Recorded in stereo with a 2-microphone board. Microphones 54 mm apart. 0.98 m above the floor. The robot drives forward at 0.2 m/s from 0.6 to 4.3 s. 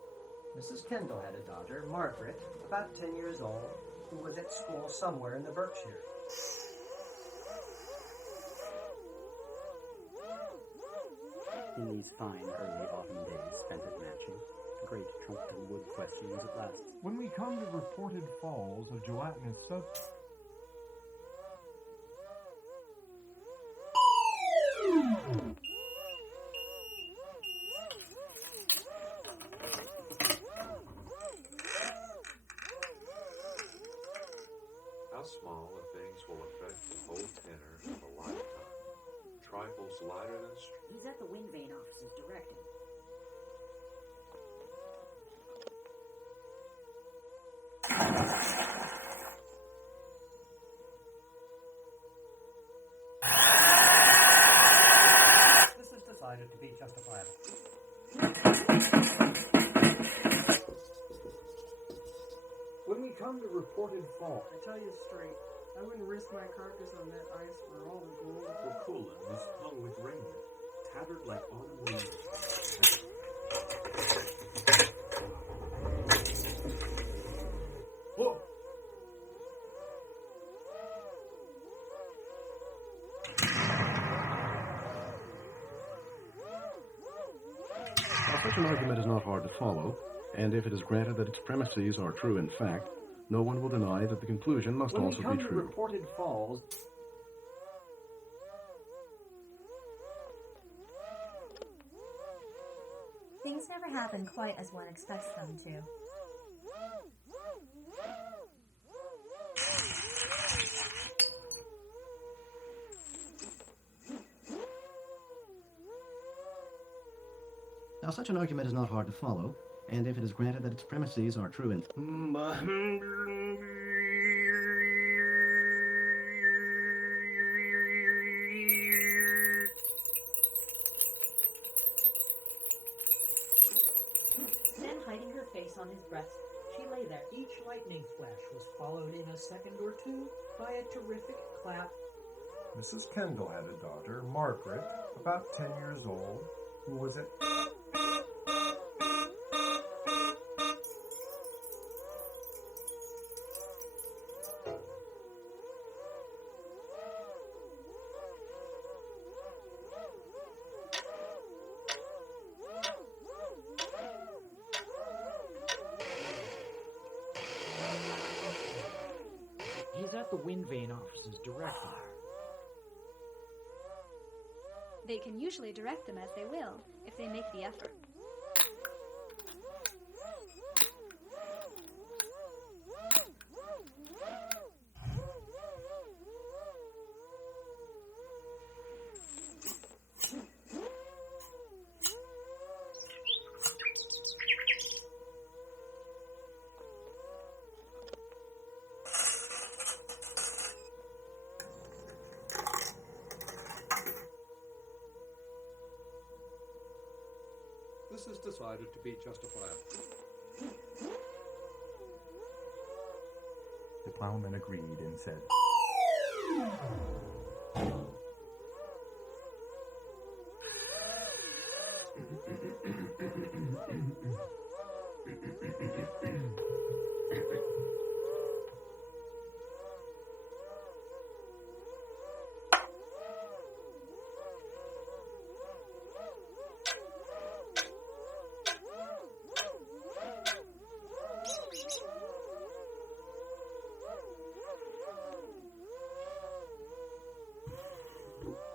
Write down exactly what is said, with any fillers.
Missus Kendall had a daughter, Margaret, about ten years old, who was at school somewhere in the Berkshires. In these fine early autumn days spent at Matching, the great Trumpton Wood question was at last. When we come to reported falls of gelatinous substance. How small of things will affect the whole tenor of a lifetime. Trifles lighter than street. He's at the wind vane offices directing. This is decided to be justifiable. When we come to reported fall, I tell you straight, I wouldn't risk my carcass on that ice for all the gold. For Cullen was hung with raiment, tattered like autumn leaves. Whoa! Now, such an argument is not hard to follow, and if it is granted that its premises are true in fact, no one will deny that the conclusion must when also be true. When we come to reported falls... Things never happen quite as one expects them to. Now, such an argument is not hard to follow, and if it is granted that its premises are true in... Then, hiding her face on his breast, she lay there. Each lightning flash was followed in a second or two by a terrific clap. Missus Kendall had a daughter, Margaret, about ten years old, who was at... He's at the wind vane offices directing. They can usually direct them as they will, if they make the effort. This is decided to be justifiable. The plowman agreed and said,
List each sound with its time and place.
0.5 s a man speaking: 20° left (ahead or behind), 1.5 m; by 6.1 s 15° left (ahead or behind), 2 m
6.3 s breathing: 80° right, 1.2 m
11.8 s a man speaking: 50° right (ahead or behind), 0.7 m
17.0 s a man speaking: 25° left (ahead or behind), 0.5 m
19.9 s a dropped coin: 20° right (ahead or behind), 2.5 m
23.9 s crushing: 10° right (ahead or behind), 0.7 m
25.6 s an alarm: 40° right (ahead or behind), 3 m
27.9 s keys jangling: 35° right (ahead or behind), 1.1 m
31.2 s a squeak: 50° right (ahead or behind), 1.3 m
35.1 s a man speaking: 5° right (ahead or behind), 2 m
40.9 s a man speaking: 45° right (ahead or behind), 1.7 m
47.8 s a splash: 50° right (ahead or behind), 1.2 m
53.2 s a drill: 35° left (ahead or behind), 0.7 m
55.8 s a man speaking: 50° right (ahead or behind), 3 m
58.2 s dishes clattering: 45° right (ahead or behind), 0.5 m
60.7 s writing: 5° right (ahead or behind), 2.5 m
62.9 s a man speaking: 55° right (ahead or behind), 2.5 m
64.5 s a woman speaking: 65° right (ahead or behind), 1.8 m
68.6 s a man speaking: 60° right (ahead or behind), 2 m
71.9 s keys jangling: 60° right (ahead or behind), 1.9 m
78.2 s a shout: 35° left (ahead or behind), 0.9 m
83.2 s an explosion: 80° right, 1.4 m
88.3 s a man speaking: 25° right (ahead or behind), 0.6 m
94.9 s a man speaking: 20° right (ahead or behind), 1.5 m
96.7 s a dropped coin: 10° right (ahead or behind), 2 m
103.4 s a woman speaking: 55° left (ahead or behind), 0.7 m
109.6 s crumpling: 50° right (ahead or behind), 1.2 m
111.2 s breaking glass: 30° left (ahead or behind), 0.6 m
118.0 s a man speaking: 15° left (ahead or behind), 0.6 m
122.0 s singing: 20° right (ahead or behind), 0.5 m
128.7 s keys jangling: 35° right (ahead or behind), 0.7 m
134.8 s a woman speaking: centre (ahead or behind), 1.4 m
137.3 s a man speaking: 75° right (ahead or behind), 1.3 m
142.7 s a man speaking: 50° left (ahead or behind), 0.9 m
147.4 s an alarm: 35° right (ahead or behind), 0.8 m
150.8 s keys jangling: 80° right, 1.5 m
154.7 s a piano: 25° left (ahead or behind), 1.6 m
160.9 s ticking: 15° right (ahead or behind), 0.5 m
166.0 s a blender: 5° left (ahead or behind), 0.7 m
169.9 s a man speaking: 20° left (ahead or behind), 0.6 m
171.6 s whispering: 50° right (ahead or behind), 3 m
175.0 s a woman speaking: 15° right (ahead or behind), 0.7 m
178.6 s a camera shutter: 15° right (ahead or behind), 0.6 m
184.9 s a thud: 50° right (ahead or behind), 3 m
189.7 s scissors: 55° right (ahead or behind), 1.5 m
192.9 s a bird: 20° left (ahead or behind), 0.8 m
199.1 s cutlery clinking: 55° left (ahead or behind), 1.0 m
201.6 s a dropped coin: 60° right (ahead or behind), 0.6 m
208.1 s a man speaking: 10° right (ahead or behind), 1.4 m
214.1 s a man speaking: 65° left (ahead or behind), 0.5 m
215.5 s crushing: 5° right (ahead or behind), 3 m
220.6 s a camera shutter: 30° left (ahead or behind), 0.7 m
222.2 s a cough: 25° right (ahead or behind), 2.5 m
226.6 s a phone ringing: 30° right (ahead or behind), 2 m
232.7 s a clap: 40° right (ahead or behind), 0.6 m
236.8 s ticking: 10° left (ahead or behind), 1.0 m
241.4 s a squeak: 5° right (ahead or behind), 3 m
247.7 s a drawer: 55° right (ahead or behind), 2.5 m